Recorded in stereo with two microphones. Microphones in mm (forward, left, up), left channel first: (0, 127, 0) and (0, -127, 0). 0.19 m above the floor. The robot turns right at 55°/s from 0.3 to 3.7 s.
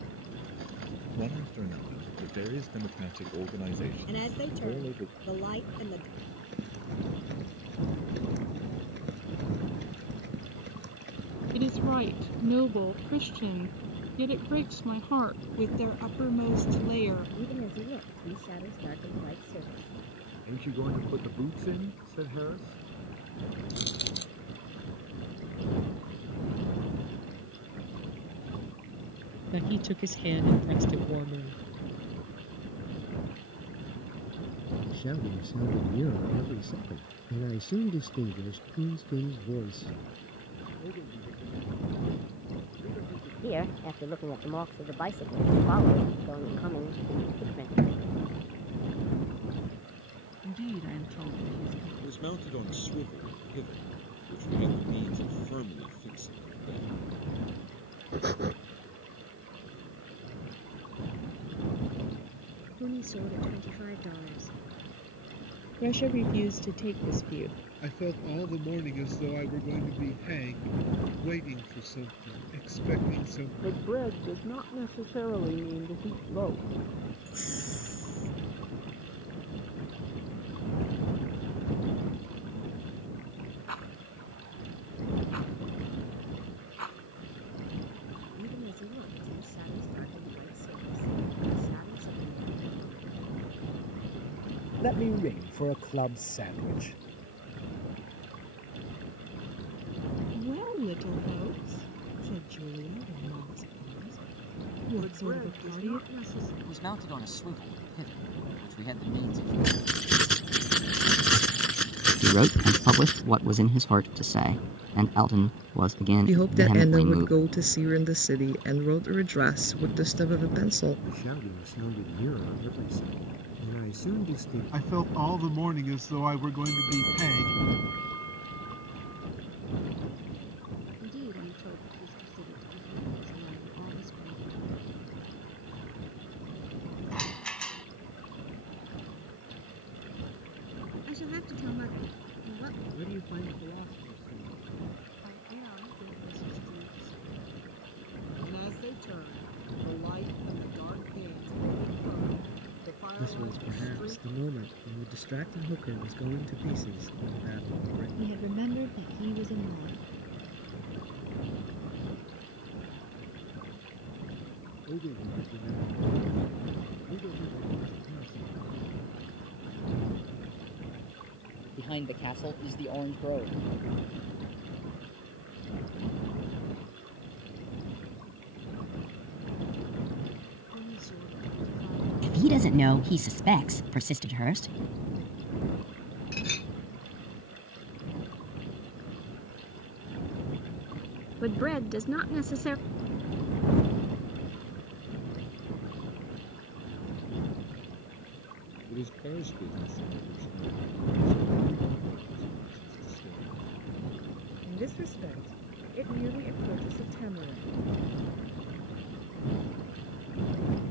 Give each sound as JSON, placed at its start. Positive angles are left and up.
{"t": 1.2, "sound": "a man speaking", "azimuth_deg": -145}
{"t": 4.1, "sound": "a woman speaking", "side_deg": 50}
{"t": 6.2, "sound": "running footsteps", "side_deg": -40}
{"t": 11.5, "sound": "a woman speaking", "side_deg": -65}
{"t": 15.6, "sound": "a woman speaking", "side_deg": 75}
{"t": 17.4, "sound": "a woman speaking", "side_deg": 40}
{"t": 20.5, "sound": "a man speaking", "side_deg": -85}
{"t": 23.7, "sound": "crushing", "side_deg": 40}
{"t": 29.5, "sound": "a woman speaking", "side_deg": -50}
{"t": 34.9, "sound": "a man speaking", "side_deg": 15}
{"t": 40.8, "sound": "a man speaking", "side_deg": 45}
{"t": 43.4, "sound": "a woman speaking", "side_deg": 10}
{"t": 47.8, "sound": "a thud", "side_deg": -35}
{"t": 50.4, "sound": "a woman speaking", "side_deg": -5}
{"t": 52.0, "sound": "a man speaking", "side_deg": 50}
{"t": 58.1, "sound": "breathing", "side_deg": -40}
{"t": 62.8, "sound": "a woman speaking", "side_deg": -50}
{"t": 65.8, "sound": "a woman speaking", "side_deg": 35}
{"t": 67.8, "sound": "a man speaking", "side_deg": 40}
{"t": 73.6, "sound": "a woman speaking", "side_deg": 5}
{"t": 77.3, "sound": "laughter", "side_deg": 45}
{"t": 83.7, "sound": "a rattle", "side_deg": -70}
{"t": 88.4, "sound": "a woman speaking", "side_deg": -60}
{"t": 94.8, "sound": "a man speaking", "side_deg": 30}
{"t": 100.3, "sound": "a woman speaking", "side_deg": -25}
{"t": 105.0, "sound": "a woman speaking", "side_deg": -75}
{"t": 106.6, "sound": "a man speaking", "side_deg": 15}
{"t": 109.6, "sound": "keys jangling", "side_deg": 60}
{"t": 112.2, "sound": "a man speaking", "side_deg": -20}
{"t": 116.3, "sound": "a woman speaking", "side_deg": -45}
{"t": 121.0, "sound": "a man speaking", "side_deg": 80}
{"t": 124.7, "sound": "a man speaking", "side_deg": -10}
{"t": 126.7, "sound": "a bell", "side_deg": -75}
{"t": 131.0, "sound": "a woman speaking", "side_deg": -55}
{"t": 137.1, "sound": "a rattle", "side_deg": 5}
{"t": 141.1, "sound": "a woman speaking", "side_deg": -65}
{"t": 142.9, "sound": "a man speaking", "side_deg": 35}
{"t": 145.2, "sound": "a woman speaking", "side_deg": -75}
{"t": 148.4, "sound": "a woman speaking", "side_deg": 60}
{"t": 153.2, "sound": "a man speaking", "side_deg": -50}
{"t": 158.2, "sound": "a woman speaking", "side_deg": -60}
{"t": 164.9, "sound": "a man speaking", "side_deg": 50}
{"t": 171.8, "sound": "a man speaking", "side_deg": 20}
{"t": 180.7, "sound": "a woman speaking", "side_deg": 80}
{"t": 182.2, "sound": "a woman speaking", "side_deg": -30}
{"t": 186.3, "sound": "a clink", "side_deg": 40}
{"t": 191.4, "sound": "a woman speaking", "side_deg": 0}
{"t": 198.9, "sound": "a man speaking", "side_deg": 40}
{"t": 204.7, "sound": "a woman speaking", "side_deg": -40}